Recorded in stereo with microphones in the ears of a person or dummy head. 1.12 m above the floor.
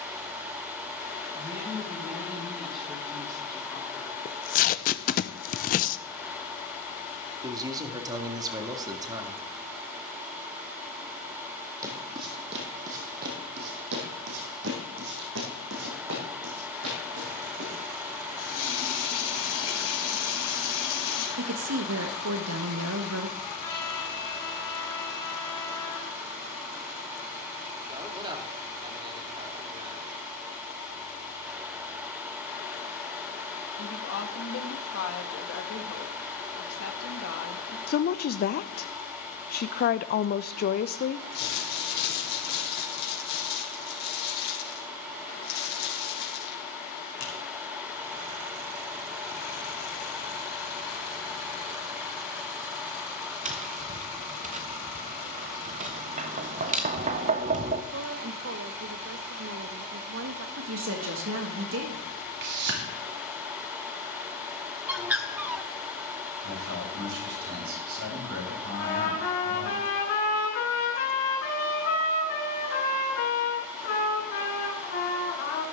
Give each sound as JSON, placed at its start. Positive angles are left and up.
{"t": 1.3, "sound": "a woman speaking", "side_deg": -10, "distance_m": 4.5}
{"t": 4.2, "sound": "tape being pulled", "side_deg": 35, "distance_m": 0.5}
{"t": 7.4, "sound": "a man speaking", "side_deg": -25, "distance_m": 1.5}
{"t": 11.8, "sound": "footsteps", "side_deg": -25, "distance_m": 3.0}
{"t": 18.4, "sound": "a running tap", "side_deg": 85, "distance_m": 4.0}
{"t": 21.4, "sound": "a woman speaking", "side_deg": -75, "distance_m": 0.9}
{"t": 23.4, "sound": "a trumpet", "side_deg": 25, "distance_m": 7.0}
{"t": 27.9, "sound": "a man speaking", "side_deg": -30, "distance_m": 3.0}
{"t": 33.8, "sound": "a woman speaking", "side_deg": 75, "distance_m": 1.5}
{"t": 37.9, "sound": "a woman speaking", "side_deg": 50, "distance_m": 0.5}
{"t": 41.3, "sound": "crumpling", "side_deg": 55, "distance_m": 3.0}
{"t": 47.2, "sound": "a finger snap", "side_deg": 60, "distance_m": 3.0}
{"t": 53.5, "sound": "tapping", "side_deg": -35, "distance_m": 0.6}
{"t": 57.9, "sound": "a woman speaking", "side_deg": -55, "distance_m": 0.6}
{"t": 60.6, "sound": "a woman speaking", "side_deg": -65, "distance_m": 1.5}
{"t": 62.4, "sound": "a whoosh", "side_deg": -65, "distance_m": 2.5}
{"t": 64.9, "sound": "a bird", "side_deg": -10, "distance_m": 0.7}
{"t": 66.4, "sound": "a man speaking", "side_deg": -85, "distance_m": 7.5}
{"t": 68.7, "sound": "a trumpet", "side_deg": 55, "distance_m": 3.0}